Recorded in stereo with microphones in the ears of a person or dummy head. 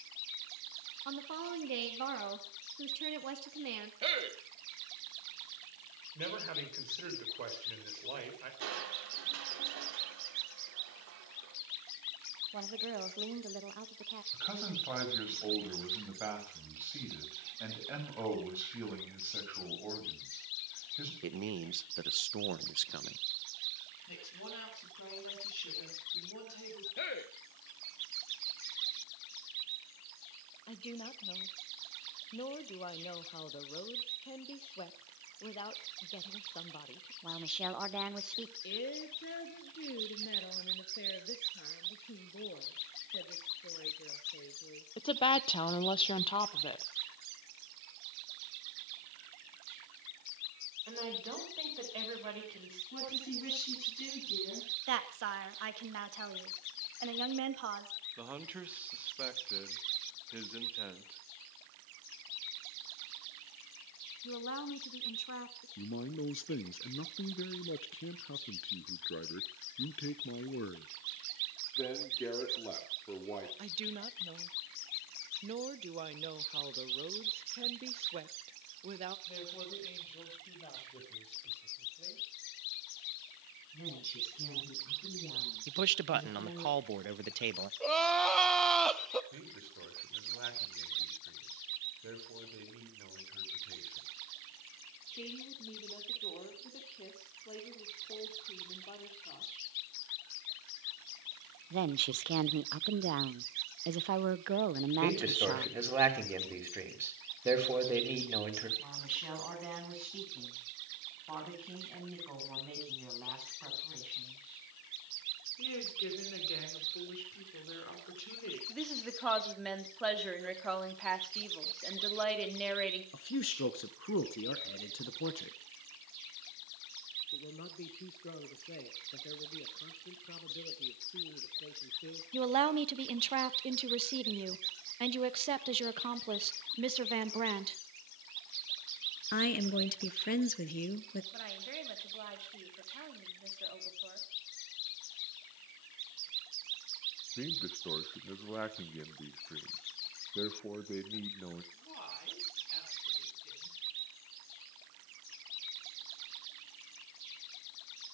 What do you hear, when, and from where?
1.1 s a woman speaking: 65° right (ahead or behind), 2 m
4.0 s a man speaking: 30° right (ahead or behind), 2.5 m
6.2 s a man speaking: 45° right (ahead or behind), 5 m
8.6 s crushing: 80° right, 3.5 m
12.5 s a woman speaking: 55° right (ahead or behind), 1.9 m
14.3 s a man speaking: 15° right (ahead or behind), 6.5 m
21.2 s a man speaking: 70° right (ahead or behind), 0.9 m
24.1 s a woman speaking: 80° left, 7.5 m
27.0 s a man speaking: 45° left (ahead or behind), 0.7 m
30.7 s a woman speaking: 25° left (ahead or behind), 1.1 m
37.2 s a woman speaking: 10° right (ahead or behind), 1.2 m
38.6 s a woman speaking: 60° left (ahead or behind), 1.3 m
45.0 s a woman speaking: 25° left (ahead or behind), 0.6 m
50.9 s a woman speaking: 30° right (ahead or behind), 4.5 m
52.9 s a woman speaking: 60° left (ahead or behind), 9 m
54.9 s a woman speaking: 75° right (ahead or behind), 2 m
58.2 s a man speaking: 10° right (ahead or behind), 1.6 m
64.2 s a woman speaking: 75° left (ahead or behind), 2.0 m
65.8 s a man speaking: 55° left (ahead or behind), 0.7 m
71.8 s a man speaking: 15° left (ahead or behind), 3 m
73.6 s a woman speaking: 35° right (ahead or behind), 0.9 m
79.3 s a man speaking: 35° left (ahead or behind), 5 m
83.7 s a woman speaking: 70° left (ahead or behind), 9.5 m
85.7 s a man speaking: 60° right (ahead or behind), 0.6 m
87.8 s crying: 5° left (ahead or behind), 0.9 m
89.3 s a man speaking: 85° right, 4.5 m
95.1 s a woman speaking: 30° left (ahead or behind), 4 m
101.7 s a woman speaking: 60° right (ahead or behind), 0.6 m
105.0 s a man speaking: 15° right (ahead or behind), 4 m
108.8 s a woman speaking: 10° right (ahead or behind), 8.5 m
115.6 s a woman speaking: 75° left (ahead or behind), 5 m
118.7 s a woman speaking: 5° right (ahead or behind), 2.5 m
123.1 s a man speaking: 60° left (ahead or behind), 1.0 m
127.3 s a man speaking: 45° left (ahead or behind), 1.1 m
132.3 s a woman speaking: 35° right (ahead or behind), 1.3 m
139.3 s a woman speaking: 45° left (ahead or behind), 0.8 m
141.3 s a woman speaking: 45° right (ahead or behind), 3.5 m
147.4 s a man speaking: 5° left (ahead or behind), 0.7 m
151.7 s a woman speaking: 50° left (ahead or behind), 9.5 m